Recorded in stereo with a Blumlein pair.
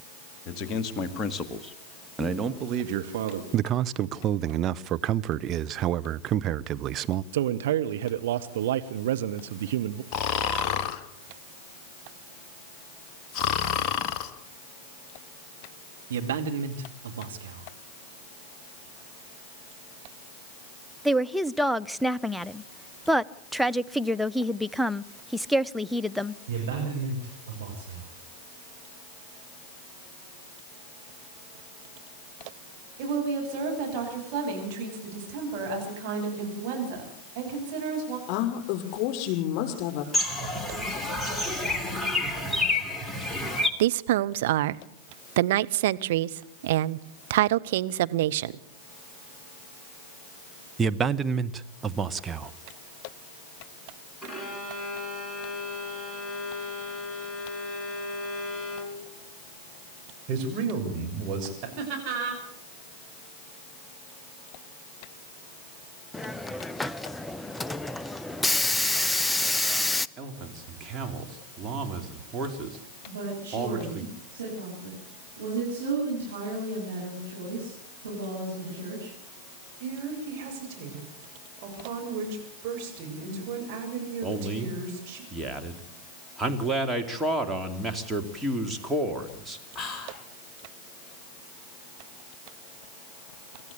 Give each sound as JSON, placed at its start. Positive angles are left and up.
{"t": 0.5, "sound": "a man speaking", "azimuth_deg": 35, "distance_m": 3.0}
{"t": 3.5, "sound": "a man speaking", "azimuth_deg": -30, "distance_m": 0.7}
{"t": 7.3, "sound": "a man speaking", "azimuth_deg": -55, "distance_m": 1.1}
{"t": 10.1, "sound": "snoring", "azimuth_deg": 35, "distance_m": 1.7}
{"t": 16.1, "sound": "a man speaking", "azimuth_deg": -60, "distance_m": 2.5}
{"t": 21.1, "sound": "a woman speaking", "azimuth_deg": 0, "distance_m": 0.6}
{"t": 26.5, "sound": "a man speaking", "azimuth_deg": -60, "distance_m": 7.0}
{"t": 33.0, "sound": "a woman speaking", "azimuth_deg": -40, "distance_m": 9.5}
{"t": 38.3, "sound": "a woman speaking", "azimuth_deg": 40, "distance_m": 6.0}
{"t": 40.1, "sound": "a bird", "azimuth_deg": 5, "distance_m": 2.5}
{"t": 43.8, "sound": "a woman speaking", "azimuth_deg": -55, "distance_m": 0.8}
{"t": 50.8, "sound": "a man speaking", "azimuth_deg": -15, "distance_m": 1.1}
{"t": 54.2, "sound": "a violin", "azimuth_deg": -5, "distance_m": 5.5}
{"t": 60.3, "sound": "a man speaking", "azimuth_deg": -35, "distance_m": 7.0}
{"t": 61.8, "sound": "laughter", "azimuth_deg": -40, "distance_m": 9.5}
{"t": 66.1, "sound": "a hiss", "azimuth_deg": 5, "distance_m": 0.5}
{"t": 70.2, "sound": "a man speaking", "azimuth_deg": -20, "distance_m": 4.5}
{"t": 73.1, "sound": "a woman speaking", "azimuth_deg": -65, "distance_m": 9.5}
{"t": 79.8, "sound": "a woman speaking", "azimuth_deg": -45, "distance_m": 8.0}
{"t": 84.2, "sound": "a man speaking", "azimuth_deg": -10, "distance_m": 3.0}
{"t": 89.8, "sound": "whispering", "azimuth_deg": 15, "distance_m": 6.5}